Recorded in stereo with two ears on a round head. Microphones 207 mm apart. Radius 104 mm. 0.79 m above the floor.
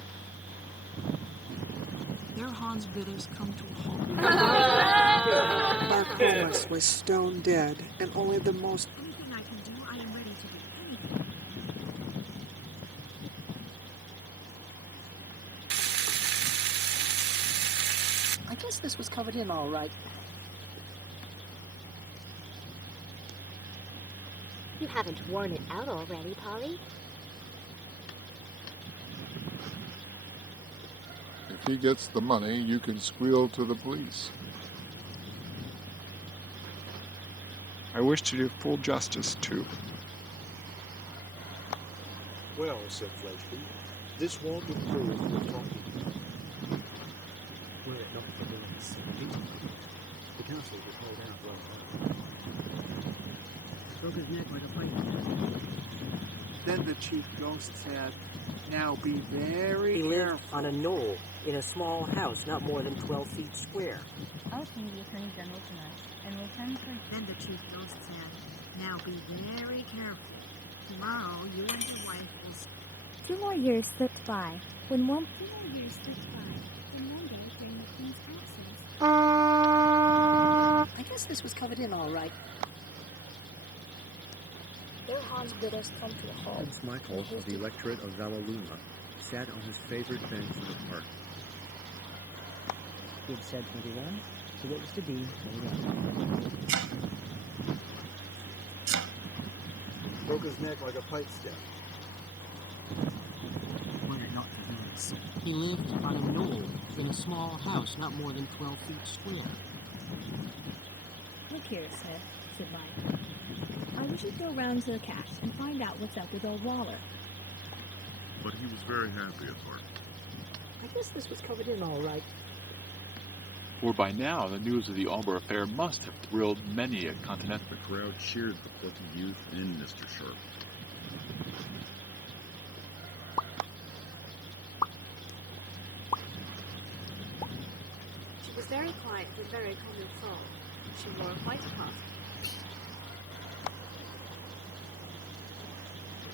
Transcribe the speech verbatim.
There Hans Bitters come to a halt. Barcolas was stone dead, and only the most... Anything I can do, I am ready to do anything. I guess this was covered in all right. You haven't worn it out already, Polly? If he gets the money, you can squeal to the police. I wish to do full justice, too. Well, said Fledgeby, this won't improve the talking. Were it not for the seventies, the council would hold out well. Broke his neck like a fight. Then the chief ghost said, now be very He lived careful. On a knoll, in a small house not more than twelve feet square. I'll see the Attorney General tonight, and we'll send for... Then the chief ghost said, now be very careful. Tomorrow, you and your wife will... Two more years slipped by, when one... Two more years slipped by, when one day came the king's absence. I guess this was covered in all right. There Hans Bitters come to a halt. Prince Michael of the Electorate of Valleluna sat on his favorite bench in the park. He had said twenty-one, so what was to be twenty-one. Broke his neck like a pipe stem. Were it not for this. He lived on a knoll in a small house not more than twelve feet square. Look here, sir, said Mike. I wish you'd go round to the cache and find out what's up with old Waller. But he was very happy at heart. I guess this was covered in all right. For by now, the news of the Auber affair must have thrilled many a continent. The crowd cheered the plucky youth and Mister Sharp. She was very quiet and very comme il faut. She wore a white cuff.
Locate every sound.
2.4 s a woman speaking: centre (ahead or behind)
4.1 s laughter: 5° right (ahead or behind)
5.9 s a woman speaking: 40° right (ahead or behind)
9.0 s a woman speaking: 75° left (ahead or behind)
15.7 s frying: 45° right (ahead or behind)
18.5 s a man speaking: 20° right (ahead or behind)
24.8 s a woman speaking: 5° right (ahead or behind)
31.5 s a man speaking: 20° right (ahead or behind)
37.9 s a man speaking: 5° left (ahead or behind)
42.6 s a man speaking: 5° left (ahead or behind)
47.8 s a man speaking: 50° right (ahead or behind)
54.0 s a man speaking: 60° left (ahead or behind)
56.6 s a woman speaking: 65° right (ahead or behind)
59.9 s a man speaking: 10° left (ahead or behind)
64.5 s a woman speaking: 5° left (ahead or behind)
67.1 s a woman speaking: 85° left
71.7 s cutlery clinking: 30° left (ahead or behind)
73.2 s a woman speaking: 10° left (ahead or behind)
75.3 s a woman speaking: 75° left (ahead or behind)
79.0 s a trumpet: 15° right (ahead or behind)
81.0 s a man speaking: 35° left (ahead or behind)
85.1 s a woman speaking: 25° left (ahead or behind)
86.6 s a man speaking: 10° right (ahead or behind)
93.3 s a man speaking: centre (ahead or behind)
96.7 s chopping: 60° right (ahead or behind)
100.3 s a man speaking: 15° left (ahead or behind)
104.1 s a man speaking: 60° left (ahead or behind)
105.5 s a man speaking: 20° left (ahead or behind)
111.5 s a woman speaking: 30° left (ahead or behind)
118.4 s a man speaking: 55° left (ahead or behind)
120.8 s a man speaking: 35° right (ahead or behind)
123.8 s a man speaking: 5° right (ahead or behind)
127.7 s a man speaking: 50° left (ahead or behind)
133.4 s a pop: 20° left (ahead or behind)
138.4 s a woman speaking: 50° right (ahead or behind)
142.4 s whispering: 20° left (ahead or behind)